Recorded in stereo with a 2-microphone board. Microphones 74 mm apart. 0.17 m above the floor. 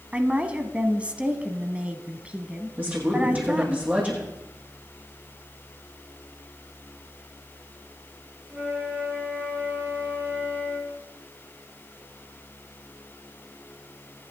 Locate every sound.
0.1 s a woman speaking: 20° right (ahead or behind), 1.2 m
2.8 s a woman speaking: 20° right (ahead or behind), 8 m
8.5 s a flute: 10° right (ahead or behind), 8 m